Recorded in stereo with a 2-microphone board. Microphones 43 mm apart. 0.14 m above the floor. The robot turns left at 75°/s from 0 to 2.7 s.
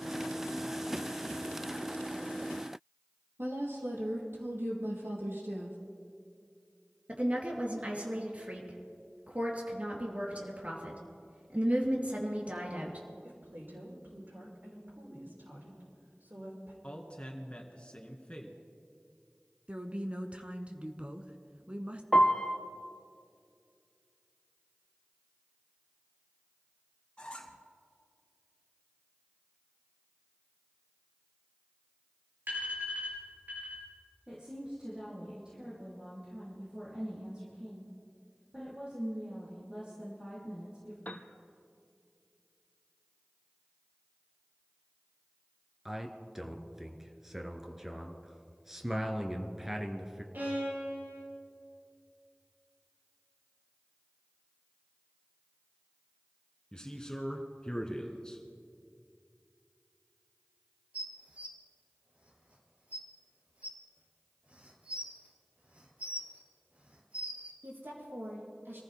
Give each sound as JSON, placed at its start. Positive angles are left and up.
{"t": 3.4, "sound": "a woman speaking", "side_deg": -75, "distance_m": 4.5}
{"t": 7.1, "sound": "a woman speaking", "side_deg": -35, "distance_m": 3.0}
{"t": 13.2, "sound": "a woman speaking", "side_deg": -55, "distance_m": 5.5}
{"t": 16.8, "sound": "a man speaking", "side_deg": 30, "distance_m": 1.9}
{"t": 19.7, "sound": "a woman speaking", "side_deg": -30, "distance_m": 1.1}
{"t": 22.1, "sound": "a piano", "side_deg": 10, "distance_m": 1.3}
{"t": 27.2, "sound": "a squeak", "side_deg": 25, "distance_m": 3.0}
{"t": 32.5, "sound": "an alarm", "side_deg": -50, "distance_m": 7.0}
{"t": 34.3, "sound": "a woman speaking", "side_deg": -25, "distance_m": 5.0}
{"t": 41.0, "sound": "a piano", "side_deg": 40, "distance_m": 1.1}
{"t": 45.9, "sound": "a man speaking", "side_deg": -10, "distance_m": 1.6}
{"t": 50.3, "sound": "a violin", "side_deg": -50, "distance_m": 3.5}
{"t": 56.7, "sound": "a man speaking", "side_deg": 20, "distance_m": 1.5}
{"t": 60.9, "sound": "dishes clattering", "side_deg": -30, "distance_m": 2.0}
{"t": 67.6, "sound": "a woman speaking", "side_deg": -65, "distance_m": 5.0}